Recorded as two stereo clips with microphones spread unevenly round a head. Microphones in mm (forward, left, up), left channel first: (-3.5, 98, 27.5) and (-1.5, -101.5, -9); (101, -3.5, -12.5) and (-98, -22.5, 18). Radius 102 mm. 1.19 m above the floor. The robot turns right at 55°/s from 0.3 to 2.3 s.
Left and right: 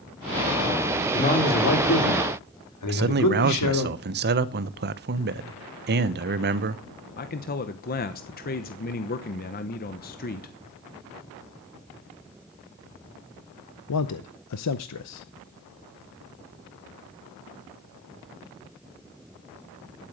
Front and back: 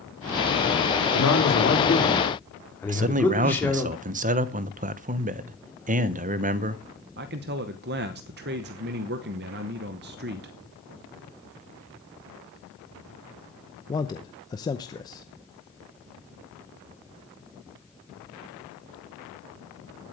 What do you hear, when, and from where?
1.1 s a man speaking: 25° left, 3 m; by 3.9 s 85° left, 3 m
2.9 s a man speaking: 120° right, 0.9 m
7.2 s a man speaking: 140° left, 1.0 m
13.9 s a man speaking: 75° left, 0.7 m